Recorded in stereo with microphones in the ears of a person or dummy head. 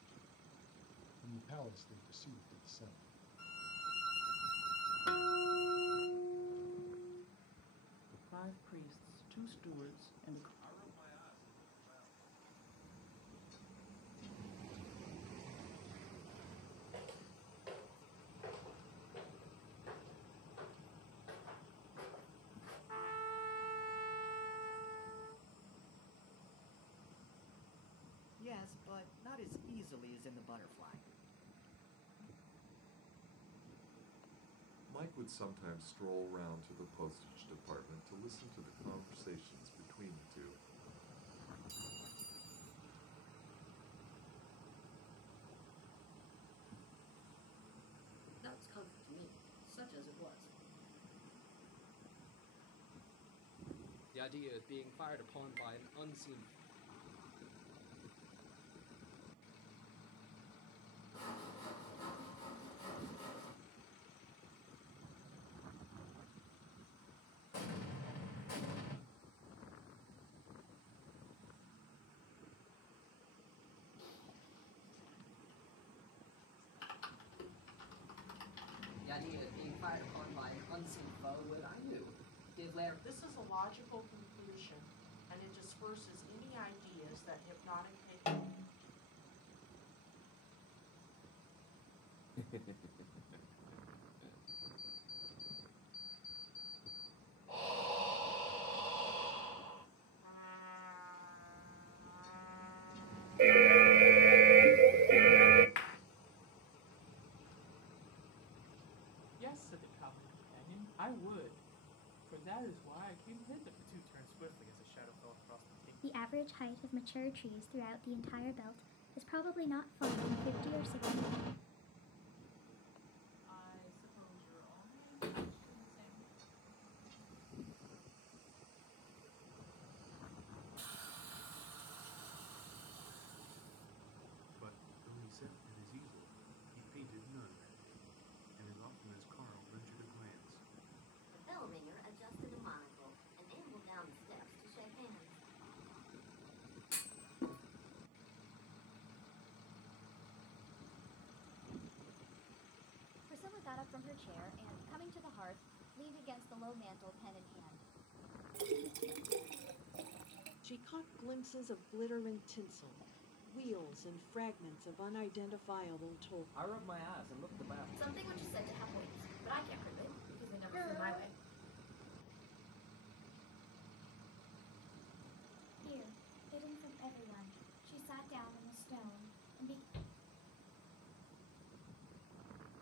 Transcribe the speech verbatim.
In the palace, they proceeded to descend. Five priests, two stewards, and a... Yes, but not as easily as in the Butterfly. Mike would sometimes stroll round to the postage department to listen to the conversations between the two. That was comfort to me, such as it was. The idea of being fired upon by an unseen... The idea of being fired upon by an unseen foe would, I knew, give Larry... This is a logical conclusion, and it disperses any ideas that hypnotic... Yes, said the traveling companion, I would. For that is why I came hither. The two turned swiftly as a shadow fell across the table. The average height of mature trees throughout the entire belt is probably not far from fifty or sixty feet. I suppose you're all in the same. But though he sat at his easel, he painted none. And as often as Carl ventured a glance. The bell ringer adjusted a monocle and ambled down the steps to shake hands. Priscilla got up from her chair and, coming to the hearth, leaned against the low mantel, pen in hand. She caught glimpses of glittering tinsel, wheels and fragments of unidentifiable toll. I rubbed my eyes and looked about. Something which is said to have wings, but I can't prove it, because they never flew my way. Here, hidden from everyone, she sat down on a stone and began...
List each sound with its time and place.
1.2 s a man speaking: 25° left (ahead or behind), 0.9 m
3.4 s a violin: 75° left (ahead or behind), 3 m
5.1 s a guitar: 75° left (ahead or behind), 0.9 m
8.3 s a woman speaking: 65° left (ahead or behind), 0.7 m
10.6 s a man speaking: 60° left (ahead or behind), 4.5 m
16.9 s footsteps: 25° right (ahead or behind), 1.6 m; by 22.8 s 65° left (ahead or behind), 4 m
22.9 s a trumpet: 45° left (ahead or behind), 2.5 m
28.4 s a man speaking: 40° left (ahead or behind), 0.8 m
34.9 s a man speaking: 55° right (ahead or behind), 1.1 m
41.7 s a clink: 20° right (ahead or behind), 0.8 m
48.4 s a man speaking: 50° left (ahead or behind), 3 m
54.1 s a man speaking: 45° left (ahead or behind), 0.8 m
55.6 s tapping: 65° right (ahead or behind), 0.7 m
61.1 s sawing: 20° left (ahead or behind), 1.7 m
67.5 s an explosion: 55° left (ahead or behind), 2.5 m
74.0 s typing on a keyboard: 70° left (ahead or behind), 3.5 m
79.0 s a man speaking: 80° left, 3.5 m
83.0 s a woman speaking: 65° left (ahead or behind), 3 m
88.3 s a snare drum: 35° left (ahead or behind), 1.1 m
92.4 s laughter: 25° left (ahead or behind), 0.6 m
94.5 s an alarm clock: 30° left (ahead or behind), 0.8 m
97.5 s breathing: 20° left (ahead or behind), 1.6 m
100.2 s a trumpet: 60° left (ahead or behind), 2.5 m
103.4 s an alarm: 50° right (ahead or behind), 0.5 m
105.8 s a clap: 60° left (ahead or behind), 0.7 m
109.4 s a woman speaking: 40° left (ahead or behind), 1.6 m
113.8 s a man speaking: 40° left (ahead or behind), 1.1 m
116.0 s a woman speaking: 50° left (ahead or behind), 0.5 m
120.0 s an explosion: 55° left (ahead or behind), 2.5 m
123.5 s a woman speaking: 75° left (ahead or behind), 5 m
125.2 s a thud: 20° left (ahead or behind), 1.2 m
130.8 s a hiss: 10° right (ahead or behind), 0.8 m
134.6 s a man speaking: 60° right (ahead or behind), 0.9 m
141.3 s a woman speaking: 70° left (ahead or behind), 4.5 m
146.9 s a clunk: 50° left (ahead or behind), 1.1 m
153.3 s a woman speaking: 5° left (ahead or behind), 0.9 m
158.5 s a splash: 60° right (ahead or behind), 0.6 m
160.6 s a woman speaking: 30° left (ahead or behind), 0.7 m
166.6 s a man speaking: 10° right (ahead or behind), 0.9 m
168.0 s a woman speaking: 80° left, 6.5 m
170.7 s a child speaking: 80° left, 4 m
175.8 s a woman speaking: 60° left (ahead or behind), 2.5 m
179.9 s a shout: 50° left (ahead or behind), 4 m